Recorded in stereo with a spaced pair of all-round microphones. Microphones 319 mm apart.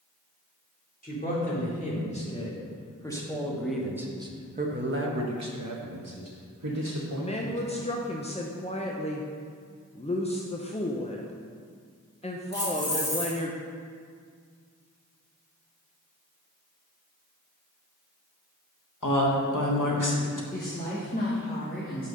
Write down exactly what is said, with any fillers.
She brought them to him instead. Her small grievances, her elaborate extravagances, her disappointment. The man who had struck him said quietly, "Loose the fool," and followed as Lanyard. Uh, by Marx. Is life not hard and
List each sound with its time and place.
1.0 s a man speaking: 25° left (ahead or behind), 2.5 m; by 7.6 s 75° right (ahead or behind), 1.6 m
7.2 s a woman speaking: 20° left (ahead or behind), 0.5 m
12.5 s keys jangling: 30° left (ahead or behind), 3 m
19.0 s a woman speaking: 70° left (ahead or behind), 1.2 m
20.5 s a woman speaking: 25° left (ahead or behind), 1.2 m